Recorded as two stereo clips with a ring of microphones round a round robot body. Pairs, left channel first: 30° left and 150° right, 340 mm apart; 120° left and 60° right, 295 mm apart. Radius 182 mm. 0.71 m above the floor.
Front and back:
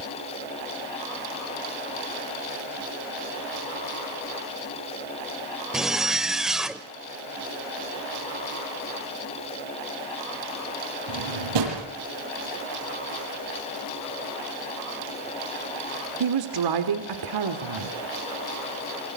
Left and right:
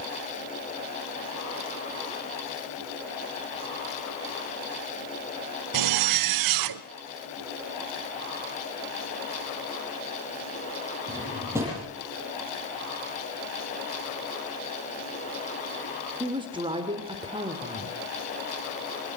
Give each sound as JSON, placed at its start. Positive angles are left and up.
{"t": 5.7, "sound": "a zipper", "azimuth_deg": -60, "distance_m": 0.7}
{"t": 11.1, "sound": "a drawer", "azimuth_deg": -145, "distance_m": 8.5}
{"t": 16.2, "sound": "a woman speaking", "azimuth_deg": -135, "distance_m": 2.0}